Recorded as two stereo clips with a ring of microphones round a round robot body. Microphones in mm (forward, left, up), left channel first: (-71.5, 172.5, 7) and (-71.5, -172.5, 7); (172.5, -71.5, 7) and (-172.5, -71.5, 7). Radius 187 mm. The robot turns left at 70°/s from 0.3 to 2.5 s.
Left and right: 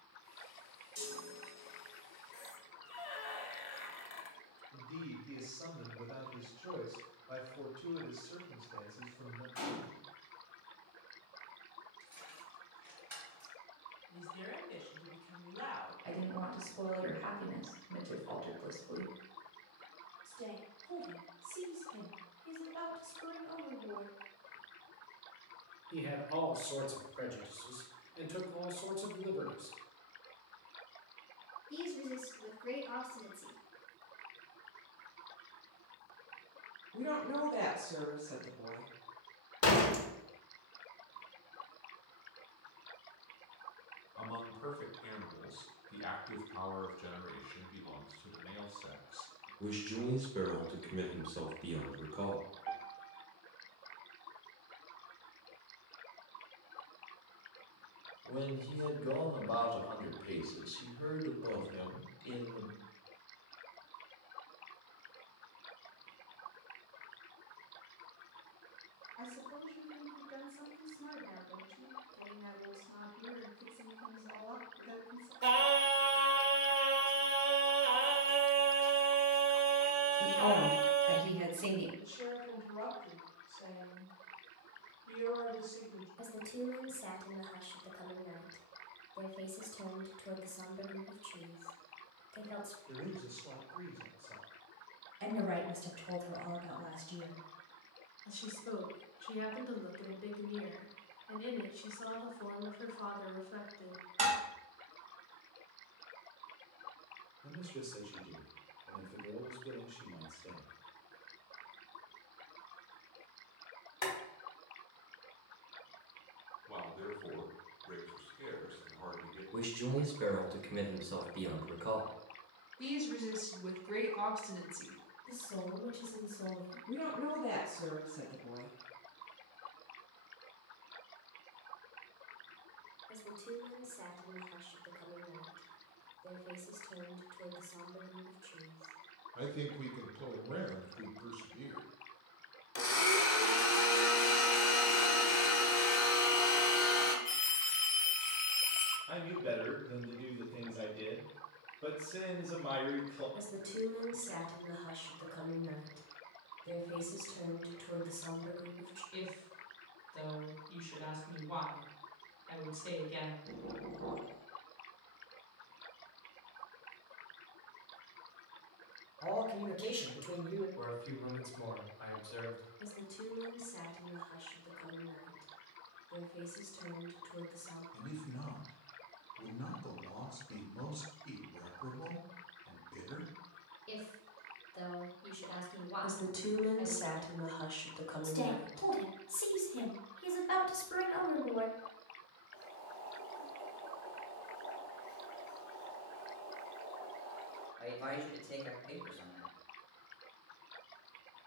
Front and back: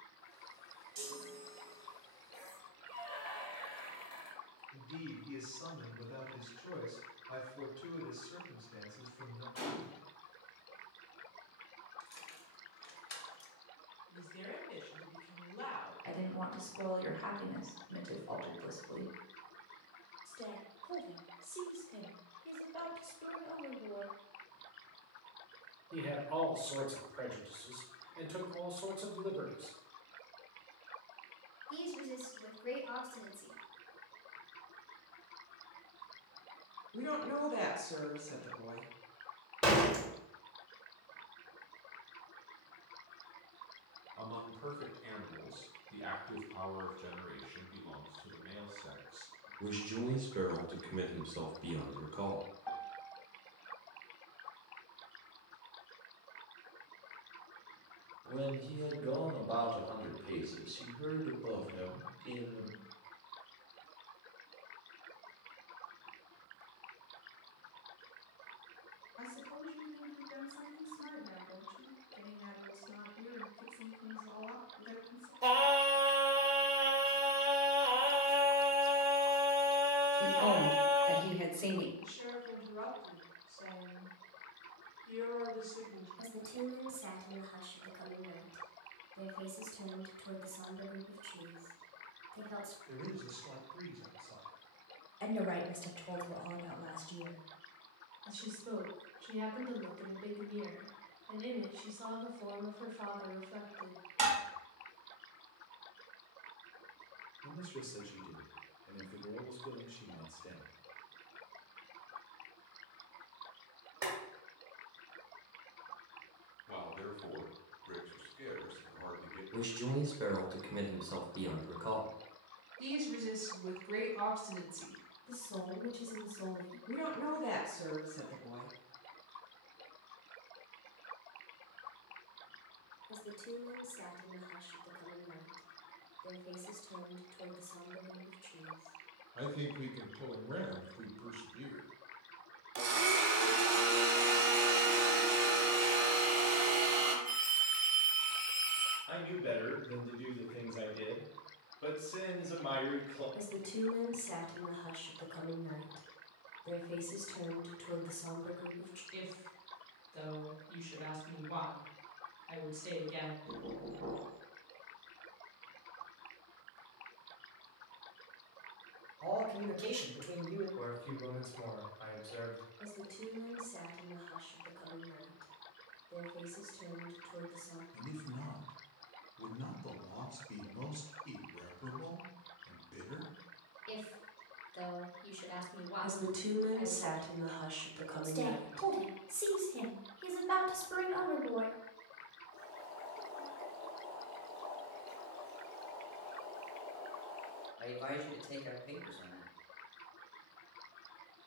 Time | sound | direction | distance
0.9 | a chime | 150° left | 1.2 m
2.3 | a squeak | 90° left | 0.8 m
4.7 | a man speaking | 15° right | 1.9 m
9.6 | a gunshot | 50° left | 1.8 m
12.0 | keys jangling | 5° right | 1.0 m
14.1 | a woman speaking | 55° left | 1.6 m
16.0 | a woman speaking | 20° right | 1.8 m
20.2 | a woman speaking | 55° right | 1.0 m
25.9 | a man speaking | 100° left | 1.1 m
31.7 | a woman speaking | 45° right | 2 m
36.9 | a woman speaking | 35° right | 1.3 m
39.6 | a door slam | 85° left | 0.9 m
44.2 | a man speaking | 120° left | 1.4 m
49.6 | a man speaking | 135° right | 1.1 m
52.7 | a piano | 85° right | 0.7 m
58.2 | a man speaking | 95° left | 1.3 m
69.2 | a woman speaking | 10° right | 1.9 m
75.4 | singing | 110° right | 0.6 m
80.2 | a woman speaking | 70° right | 0.9 m
82.0 | a woman speaking | 10° left | 1.5 m
86.2 | a woman speaking | 160° left | 1.1 m
92.9 | a man speaking | 165° right | 1.5 m
95.2 | a woman speaking | 40° right | 1.4 m
98.2 | a woman speaking | 120° left | 1.1 m
104.2 | dishes clattering | 135° right | 0.8 m
107.4 | a man speaking | 5° right | 0.8 m
114.0 | boiling | 100° left | 1.4 m
116.7 | a man speaking | 5° right | 1.4 m
119.5 | a man speaking | 115° right | 0.9 m
122.8 | a woman speaking | 175° right | 1.1 m
125.3 | a woman speaking | 40° left | 1.2 m
126.9 | a woman speaking | 35° right | 1.9 m
133.1 | a woman speaking | 20° right | 0.8 m
139.3 | a man speaking | 130° right | 0.8 m
142.8 | a blender | 145° left | 1.1 m
147.2 | a phone ringing | 75° left | 0.5 m
149.1 | a man speaking | 15° right | 1.4 m
153.3 | a woman speaking | 65° right | 1.9 m
159.1 | a woman speaking | 170° left | 1.4 m
163.4 | knocking | 130° right | 0.8 m
169.2 | a man speaking | 165° left | 1.3 m
170.8 | a man speaking | 70° left | 1.1 m
172.8 | a woman speaking | 90° left | 1.0 m
177.9 | a man speaking | 35° left | 0.9 m
183.9 | a woman speaking | 40° left | 0.9 m
186.0 | a woman speaking | 160° left | 1.2 m
188.2 | a woman speaking | 80° left | 1.2 m
192.5 | boiling | 40° right | 2.5 m
197.8 | a man speaking | straight ahead | 1.6 m